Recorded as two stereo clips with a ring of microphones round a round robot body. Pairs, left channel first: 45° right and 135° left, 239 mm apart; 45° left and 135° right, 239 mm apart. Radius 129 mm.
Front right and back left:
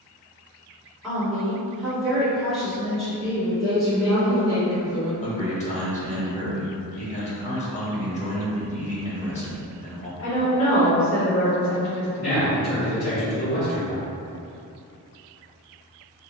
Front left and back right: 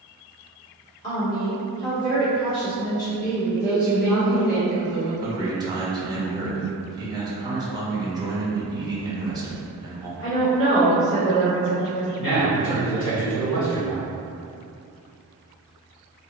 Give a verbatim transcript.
Oh, me? I'm very cautious when I check in with those You who may want to love. think of the appropriate times and where. She has corresponding enjoyment with eating and resting at home. I don't know, said the Reverend Splinter. Now you took the textures of the Western part.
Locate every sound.
1.0 s a woman speaking: 45° left, 1.6 m
3.6 s a woman speaking: straight ahead, 1.4 m
5.2 s a man speaking: 75° right, 0.9 m
10.2 s a woman speaking: 20° left, 1.9 m
12.2 s a man speaking: 55° right, 1.7 m